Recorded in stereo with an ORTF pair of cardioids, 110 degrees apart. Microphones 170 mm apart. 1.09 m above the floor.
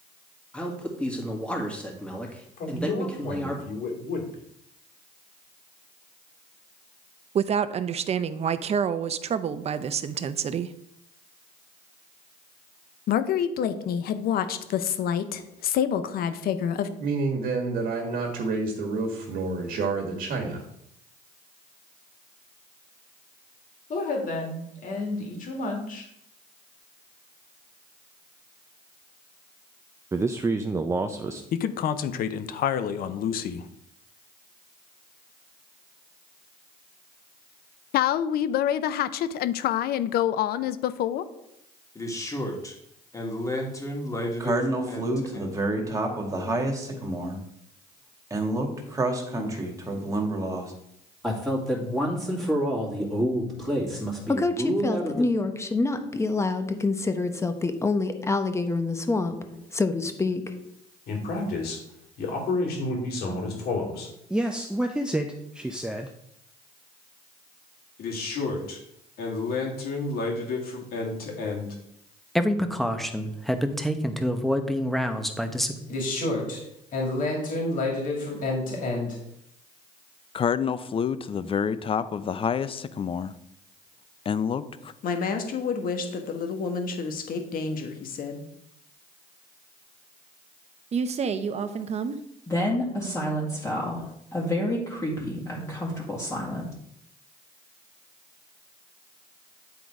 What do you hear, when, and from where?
0.5 s a man speaking: 5° left, 2 m
2.6 s a man speaking: 70° left, 3 m
7.3 s a woman speaking: 40° right, 0.6 m
13.1 s a woman speaking: 70° left, 0.8 m
17.0 s a man speaking: 60° right, 1.6 m
23.9 s a woman speaking: 55° left, 2.5 m
30.1 s a man speaking: 15° right, 0.5 m
31.5 s a man speaking: 65° left, 0.7 m
37.9 s a woman speaking: 70° left, 0.6 m
42.0 s a man speaking: 20° left, 2 m
44.4 s a man speaking: 20° right, 2 m
51.2 s a man speaking: straight ahead, 2.5 m
54.3 s a woman speaking: 15° left, 0.9 m
61.1 s a man speaking: 70° left, 3 m
64.3 s a man speaking: 5° right, 0.6 m
68.0 s a man speaking: 70° left, 2.5 m
72.3 s a man speaking: straight ahead, 1.0 m
75.9 s a man speaking: 55° left, 2.5 m
80.3 s a man speaking: 35° left, 0.5 m
85.0 s a woman speaking: 60° left, 1.4 m
90.9 s a woman speaking: 40° right, 0.8 m
92.5 s a woman speaking: 15° left, 2 m